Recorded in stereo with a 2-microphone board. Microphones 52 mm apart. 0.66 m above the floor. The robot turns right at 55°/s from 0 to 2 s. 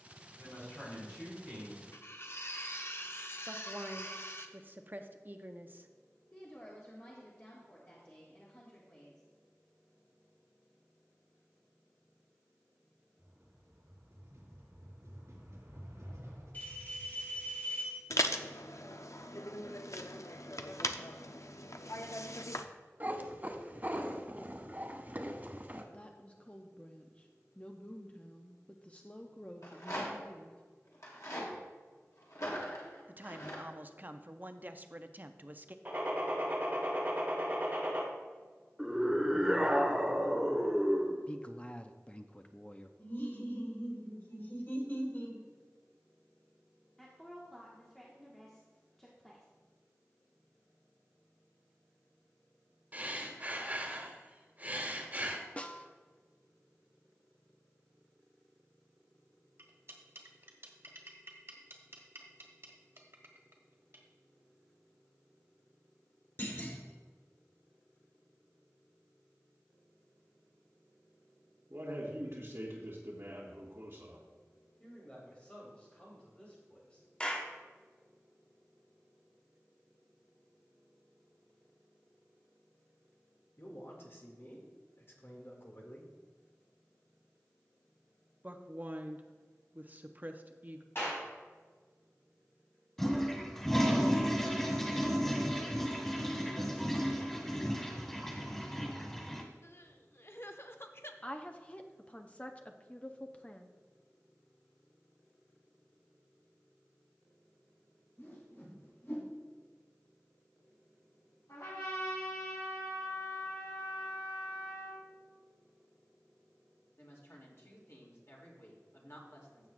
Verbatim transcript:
We must turn in two kings. Buck whined with suppressed eagerness. Theodora was reminded of Downport that day in a hundred ways. That was Cold Branch. No boomtown, but the slow growth of new years. The time had almost come for one desperate attempt to escape. Be glad, banquet warrior. At four o'clock, the threatened arrest took place. What have you to say to this demand, Hokosa? Hearing that my son was come to this place. You'll want to see me, exclaimed Uncle Wiggily. Buck whined with suppressed eagerness. I have hit upon such a beautiful plan. They must turn in two themes every week of not less than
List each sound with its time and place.
0.4 s a woman speaking: 115° left, 3.5 m; by 1.8 s 165° right, 3.5 m
1.9 s cutlery clinking: 55° left (ahead or behind), 0.7 m; by 4.5 s 50° left (ahead or behind), 0.7 m
3.5 s a woman speaking: 35° right (ahead or behind), 0.7 m
6.3 s a woman speaking: 45° left (ahead or behind), 1.6 m
13.2 s a rattle: 65° right (ahead or behind), 4 m
16.5 s a bell: 35° left (ahead or behind), 2.5 m
18.1 s dishes clattering: 70° left (ahead or behind), 0.5 m
23.0 s a cat meowing: 35° right (ahead or behind), 0.9 m
25.9 s a woman speaking: 25° left (ahead or behind), 0.6 m
29.6 s a rattle: 70° left (ahead or behind), 2.5 m
33.1 s a man speaking: 35° right (ahead or behind), 0.5 m
35.9 s a gunshot: 30° right (ahead or behind), 4 m
38.8 s a scream: 10° right (ahead or behind), 1.2 m
41.3 s a man speaking: 25° left (ahead or behind), 0.5 m
43.0 s laughter: 45° left (ahead or behind), 2.5 m
47.0 s a woman speaking: 5° left (ahead or behind), 1.3 m
52.9 s breathing: 35° right (ahead or behind), 1.1 m
55.6 s a snare drum: 25° left (ahead or behind), 0.7 m
59.6 s cutlery clinking: 50° right (ahead or behind), 1.4 m
66.4 s a clunk: 45° left (ahead or behind), 2.5 m
71.7 s a man speaking: 55° right (ahead or behind), 1.6 m
74.8 s a man speaking: 25° left (ahead or behind), 4 m
77.2 s a clap: 20° left (ahead or behind), 1.0 m
83.6 s a man speaking: 50° left (ahead or behind), 1.9 m
88.4 s a woman speaking: 30° right (ahead or behind), 0.7 m
91.0 s a clap: 55° left (ahead or behind), 4.5 m
93.0 s a toilet flushing: 5° left (ahead or behind), 1.5 m
99.6 s crying: 50° left (ahead or behind), 0.6 m
101.2 s a woman speaking: 25° left (ahead or behind), 0.6 m
108.2 s a whoosh: 45° left (ahead or behind), 3 m
111.5 s a trumpet: 80° left, 3.5 m
117.0 s a woman speaking: 60° left (ahead or behind), 2 m